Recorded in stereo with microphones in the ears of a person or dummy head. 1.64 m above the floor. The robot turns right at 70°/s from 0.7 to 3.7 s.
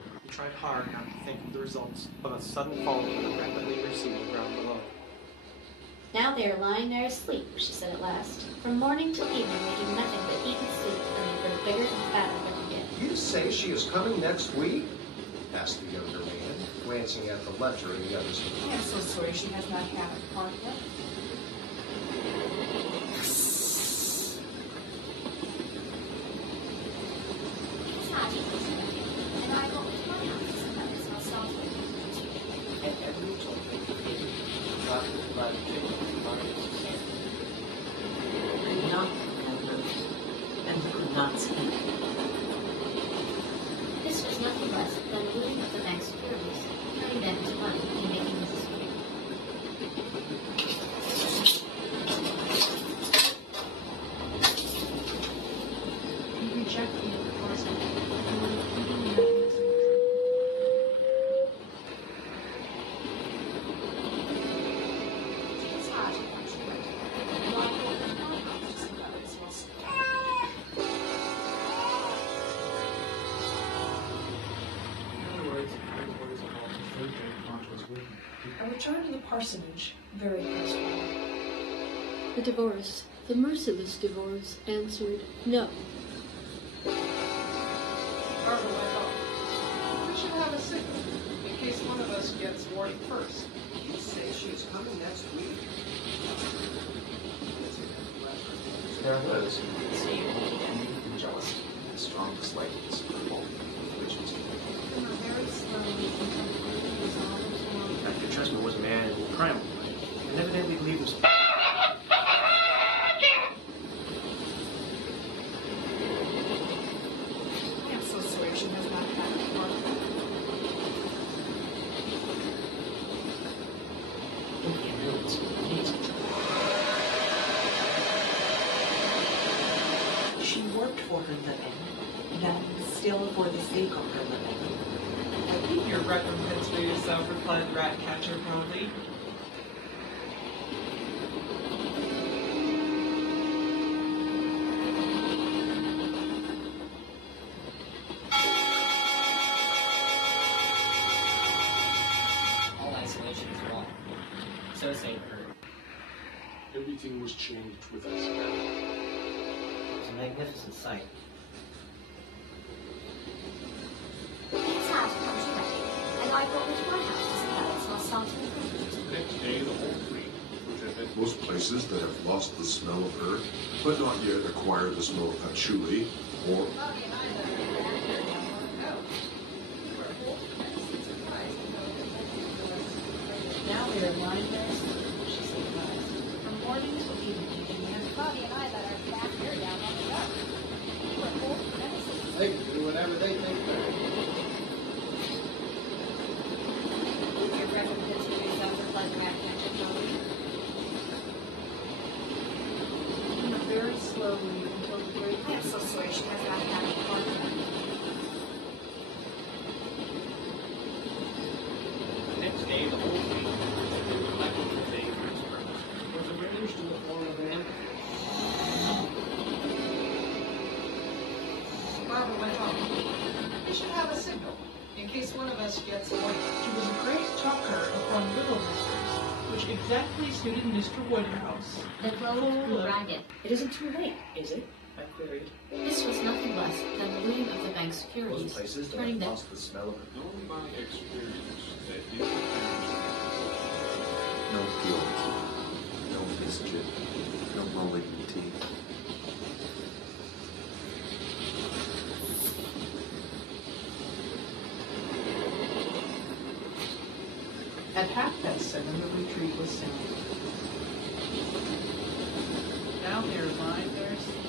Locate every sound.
0.2 s a man speaking: 130° right, 0.5 m; by 4.9 s 80° left, 0.5 m
6.1 s a woman speaking: 30° right (ahead or behind), 1.0 m
12.9 s a man speaking: 25° left (ahead or behind), 1.7 m
18.6 s a woman speaking: 35° left (ahead or behind), 1.3 m
23.1 s a hiss: 20° left (ahead or behind), 0.9 m
27.9 s a woman speaking: 35° left (ahead or behind), 0.9 m
32.8 s a man speaking: 30° left (ahead or behind), 1.4 m
38.6 s a woman speaking: 35° left (ahead or behind), 1.5 m
44.0 s a woman speaking: 10° left (ahead or behind), 1.3 m
50.6 s keys jangling: 35° left (ahead or behind), 0.7 m
56.3 s a woman speaking: 10° left (ahead or behind), 1.6 m
59.2 s an alarm: 20° left (ahead or behind), 0.5 m
65.6 s a woman speaking: 25° right (ahead or behind), 0.8 m
69.8 s a cat meowing: 5° left (ahead or behind), 1.7 m
75.2 s a man speaking: 20° left (ahead or behind), 1.7 m
76.8 s a man speaking: 40° left (ahead or behind), 1.7 m
78.6 s a woman speaking: 60° left (ahead or behind), 1.4 m
82.4 s a woman speaking: 5° right (ahead or behind), 0.5 m
88.4 s a woman speaking: 30° left (ahead or behind), 1.7 m
93.8 s a man speaking: 50° right (ahead or behind), 0.7 m
99.0 s a man speaking: 50° left (ahead or behind), 1.7 m
104.9 s a woman speaking: 70° left (ahead or behind), 1.2 m
108.0 s a man speaking: 75° right (ahead or behind), 0.6 m
111.2 s a scream: 35° left (ahead or behind), 0.9 m
117.8 s a woman speaking: 55° left (ahead or behind), 0.5 m
124.6 s a man speaking: 35° right (ahead or behind), 1.0 m
126.0 s a hair dryer: 15° left (ahead or behind), 1.2 m
130.4 s a woman speaking: 65° left (ahead or behind), 0.7 m
135.7 s a woman speaking: 5° right (ahead or behind), 1.3 m
142.5 s a flute: 60° right (ahead or behind), 0.5 m
148.3 s an alarm: 65° left (ahead or behind), 1.5 m
152.8 s a man speaking: 70° right (ahead or behind), 1.2 m
156.7 s a man speaking: 25° left (ahead or behind), 1.3 m
159.9 s a man speaking: 40° left (ahead or behind), 1.4 m
164.7 s a woman speaking: 20° left (ahead or behind), 1.2 m
169.1 s a man speaking: 5° left (ahead or behind), 1.4 m
171.1 s a man speaking: 60° right (ahead or behind), 0.7 m
176.7 s a woman speaking: 25° left (ahead or behind), 1.8 m
183.7 s a woman speaking: 45° left (ahead or behind), 1.0 m
188.2 s a woman speaking: 10° left (ahead or behind), 0.6 m
192.3 s a man speaking: 30° right (ahead or behind), 0.8 m
197.4 s a woman speaking: 40° left (ahead or behind), 0.9 m
203.3 s a woman speaking: 35° left (ahead or behind), 1.1 m
205.4 s a woman speaking: 25° left (ahead or behind), 1.8 m
212.3 s a man speaking: 20° left (ahead or behind), 1.3 m
218.0 s snoring: 50° left (ahead or behind), 1.7 m
222.1 s a woman speaking: 15° left (ahead or behind), 1.9 m
226.6 s a woman speaking: 65° left (ahead or behind), 1.2 m
232.0 s a woman speaking: 15° left (ahead or behind), 2.0 m
233.4 s a woman speaking: 5° right (ahead or behind), 0.6 m
235.8 s a woman speaking: 55° right (ahead or behind), 0.7 m
238.3 s a man speaking: 5° left (ahead or behind), 1.2 m
240.1 s a man speaking: 25° right (ahead or behind), 0.6 m
244.5 s a man speaking: 55° left (ahead or behind), 0.5 m
248.6 s a snare drum: 5° left (ahead or behind), 1.0 m
252.2 s a whoosh: 15° right (ahead or behind), 0.9 m
257.9 s a woman speaking: 10° left (ahead or behind), 1.7 m
263.0 s a woman speaking: 5° left (ahead or behind), 0.7 m